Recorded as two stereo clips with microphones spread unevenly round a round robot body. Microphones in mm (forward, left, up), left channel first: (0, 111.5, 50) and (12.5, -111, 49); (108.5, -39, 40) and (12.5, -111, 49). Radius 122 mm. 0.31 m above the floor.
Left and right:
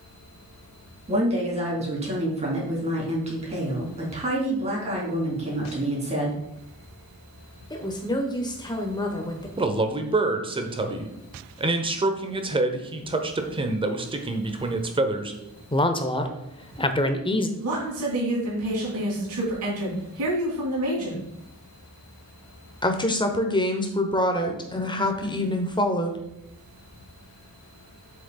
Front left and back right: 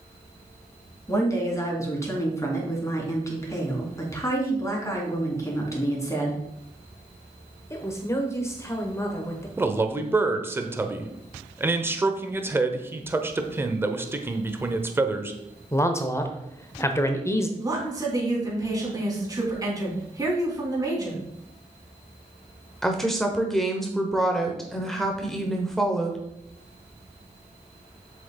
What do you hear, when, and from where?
1.1 s a woman speaking: 25° right, 3.5 m
7.7 s a woman speaking: 45° left, 1.2 m
9.6 s a man speaking: 90° right, 1.0 m
15.7 s a man speaking: 55° left, 0.9 m
17.6 s a woman speaking: 85° right, 3.5 m
22.8 s a woman speaking: 110° left, 1.0 m